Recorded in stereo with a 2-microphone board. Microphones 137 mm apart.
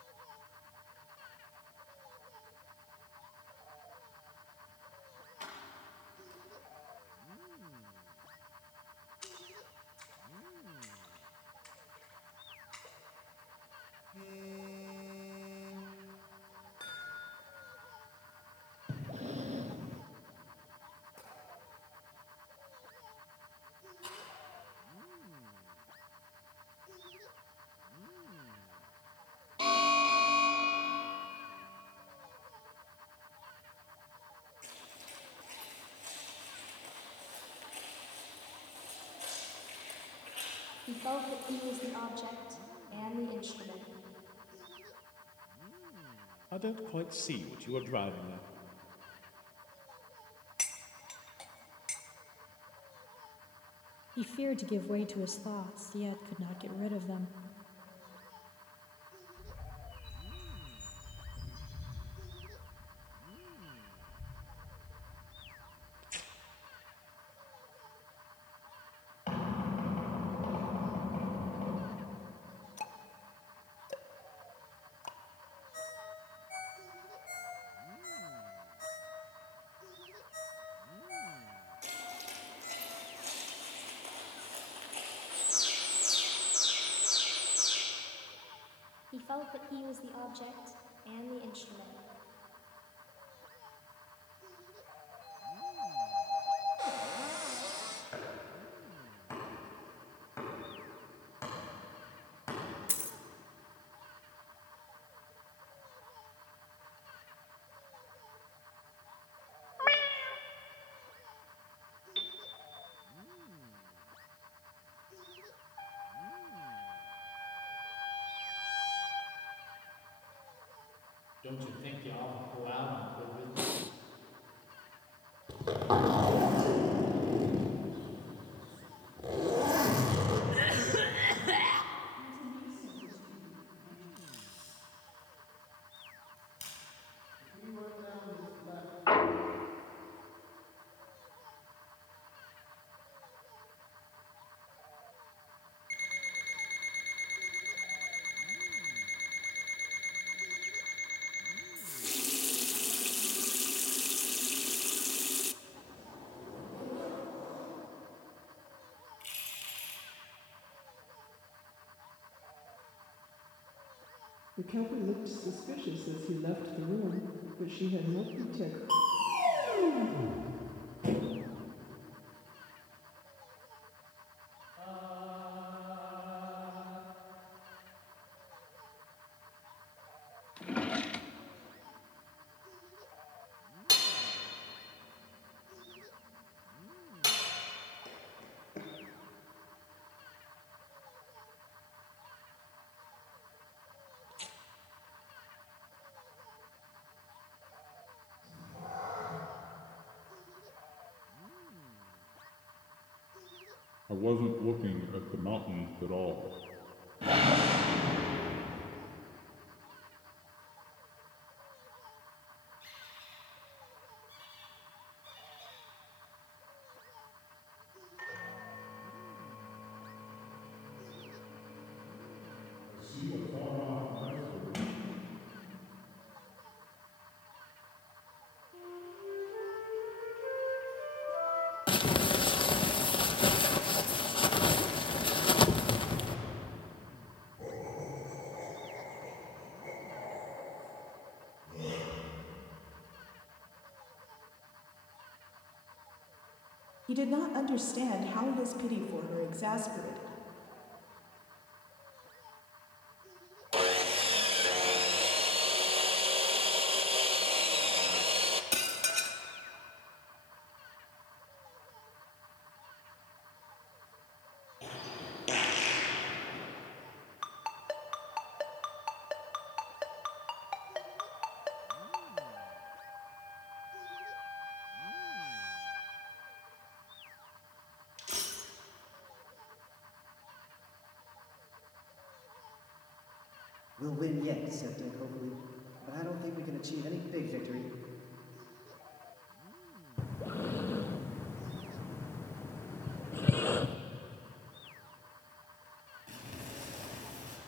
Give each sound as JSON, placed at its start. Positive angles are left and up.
{"t": 5.4, "sound": "keys jangling", "side_deg": -70, "distance_m": 5.0}
{"t": 9.2, "sound": "a splash", "side_deg": 5, "distance_m": 2.5}
{"t": 14.1, "sound": "a phone buzzing", "side_deg": 65, "distance_m": 2.5}
{"t": 16.8, "sound": "a chime", "side_deg": 35, "distance_m": 3.5}
{"t": 18.9, "sound": "breathing", "side_deg": -60, "distance_m": 0.6}
{"t": 21.2, "sound": "tapping", "side_deg": -20, "distance_m": 8.5}
{"t": 24.0, "sound": "a rattle", "side_deg": -40, "distance_m": 7.5}
{"t": 29.6, "sound": "an alarm", "side_deg": -40, "distance_m": 3.5}
{"t": 34.6, "sound": "footsteps", "side_deg": -70, "distance_m": 5.0}
{"t": 40.9, "sound": "a woman speaking", "side_deg": -35, "distance_m": 2.5}
{"t": 46.5, "sound": "a man speaking", "side_deg": 80, "distance_m": 1.0}
{"t": 50.6, "sound": "cutlery clinking", "side_deg": -5, "distance_m": 1.0}
{"t": 54.2, "sound": "a woman speaking", "side_deg": 45, "distance_m": 1.0}
{"t": 59.4, "sound": "a bird", "side_deg": -70, "distance_m": 6.5}
{"t": 66.0, "sound": "tearing paper", "side_deg": -85, "distance_m": 1.1}
{"t": 69.3, "sound": "knocking", "side_deg": 70, "distance_m": 7.0}
{"t": 72.8, "sound": "ticking", "side_deg": 65, "distance_m": 0.9}
{"t": 75.7, "sound": "a ringtone", "side_deg": 75, "distance_m": 2.5}
{"t": 81.8, "sound": "footsteps", "side_deg": -60, "distance_m": 3.5}
{"t": 85.3, "sound": "an alarm", "side_deg": -5, "distance_m": 4.0}
{"t": 89.1, "sound": "a woman speaking", "side_deg": -45, "distance_m": 2.0}
{"t": 95.2, "sound": "a phone ringing", "side_deg": -50, "distance_m": 8.5}
{"t": 96.8, "sound": "a cupboard door", "side_deg": -30, "distance_m": 2.0}
{"t": 98.1, "sound": "chopping", "side_deg": 20, "distance_m": 8.5}
{"t": 102.9, "sound": "a dropped coin", "side_deg": -15, "distance_m": 1.0}
{"t": 109.8, "sound": "a cat meowing", "side_deg": 20, "distance_m": 0.7}
{"t": 112.2, "sound": "a piano", "side_deg": 50, "distance_m": 1.3}
{"t": 115.8, "sound": "a trumpet", "side_deg": 35, "distance_m": 2.0}
{"t": 121.4, "sound": "a man speaking", "side_deg": 75, "distance_m": 4.5}
{"t": 123.6, "sound": "breathing", "side_deg": -15, "distance_m": 0.6}
{"t": 125.5, "sound": "a zipper", "side_deg": -35, "distance_m": 2.0}
{"t": 130.5, "sound": "a cough", "side_deg": -75, "distance_m": 1.0}
{"t": 132.2, "sound": "a woman speaking", "side_deg": -45, "distance_m": 9.0}
{"t": 134.2, "sound": "tape being pulled", "side_deg": 60, "distance_m": 8.5}
{"t": 137.4, "sound": "a man speaking", "side_deg": 30, "distance_m": 8.0}
{"t": 139.1, "sound": "a clunk", "side_deg": 30, "distance_m": 0.7}
{"t": 145.9, "sound": "an alarm clock", "side_deg": -70, "distance_m": 3.0}
{"t": 151.8, "sound": "a running tap", "side_deg": 0, "distance_m": 0.6}
{"t": 155.6, "sound": "a zipper", "side_deg": 40, "distance_m": 8.5}
{"t": 159.2, "sound": "keys jangling", "side_deg": 65, "distance_m": 5.5}
{"t": 164.6, "sound": "a woman speaking", "side_deg": -75, "distance_m": 1.7}
{"t": 168.9, "sound": "crushing", "side_deg": -75, "distance_m": 1.3}
{"t": 174.8, "sound": "singing", "side_deg": -45, "distance_m": 7.5}
{"t": 180.6, "sound": "a drawer", "side_deg": 10, "distance_m": 0.8}
{"t": 183.9, "sound": "hammering", "side_deg": -30, "distance_m": 4.0}
{"t": 188.1, "sound": "footsteps", "side_deg": 70, "distance_m": 4.5}
{"t": 194.3, "sound": "tearing paper", "side_deg": -50, "distance_m": 1.2}
{"t": 198.4, "sound": "a cat meowing", "side_deg": -75, "distance_m": 6.5}
{"t": 204.1, "sound": "a man speaking", "side_deg": -60, "distance_m": 0.9}
{"t": 207.2, "sound": "a whoosh", "side_deg": -45, "distance_m": 1.9}
{"t": 212.8, "sound": "a squeak", "side_deg": -15, "distance_m": 7.0}
{"t": 218.2, "sound": "a microwave", "side_deg": -15, "distance_m": 4.0}
{"t": 222.9, "sound": "a man speaking", "side_deg": 45, "distance_m": 7.5}
{"t": 224.7, "sound": "a sliding door", "side_deg": 0, "distance_m": 4.5}
{"t": 228.7, "sound": "a flute", "side_deg": -85, "distance_m": 3.5}
{"t": 231.9, "sound": "crumpling", "side_deg": 40, "distance_m": 0.8}
{"t": 237.6, "sound": "laughter", "side_deg": 40, "distance_m": 10.0}
{"t": 242.1, "sound": "a splash", "side_deg": 50, "distance_m": 3.5}
{"t": 247.1, "sound": "a woman speaking", "side_deg": -40, "distance_m": 2.5}
{"t": 253.7, "sound": "sawing", "side_deg": -45, "distance_m": 0.9}
{"t": 258.7, "sound": "dishes clattering", "side_deg": -55, "distance_m": 1.6}
{"t": 264.8, "sound": "a bird", "side_deg": 60, "distance_m": 5.5}
{"t": 267.4, "sound": "a ringtone", "side_deg": -10, "distance_m": 1.5}
{"t": 272.6, "sound": "a trumpet", "side_deg": -20, "distance_m": 3.0}
{"t": 278.2, "sound": "a dropped coin", "side_deg": -60, "distance_m": 1.3}
{"t": 284.0, "sound": "a man speaking", "side_deg": -30, "distance_m": 3.0}
{"t": 290.2, "sound": "breathing", "side_deg": 15, "distance_m": 0.6}
{"t": 296.3, "sound": "crumpling", "side_deg": -75, "distance_m": 5.5}